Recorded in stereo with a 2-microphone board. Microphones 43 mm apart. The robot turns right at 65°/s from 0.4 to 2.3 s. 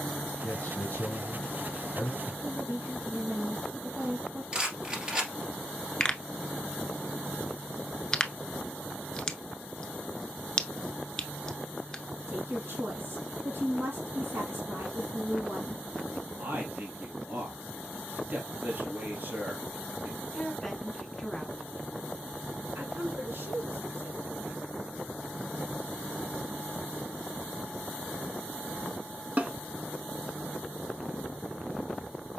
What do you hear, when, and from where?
0.4 s a man speaking: 25° left, 1.7 m; by 2.3 s 145° left, 1.7 m
2.4 s a woman speaking: 60° right (ahead or behind), 3.5 m
4.5 s a rattle: 15° right (ahead or behind), 2.0 m
6.0 s a pop: 15° left (ahead or behind), 0.7 m
12.3 s a woman speaking: 60° right (ahead or behind), 3.5 m
16.4 s a man speaking: 40° right (ahead or behind), 3 m
20.3 s a woman speaking: 5° left (ahead or behind), 1.3 m
22.8 s a woman speaking: 50° right (ahead or behind), 3.5 m
29.4 s a snare drum: 35° right (ahead or behind), 0.9 m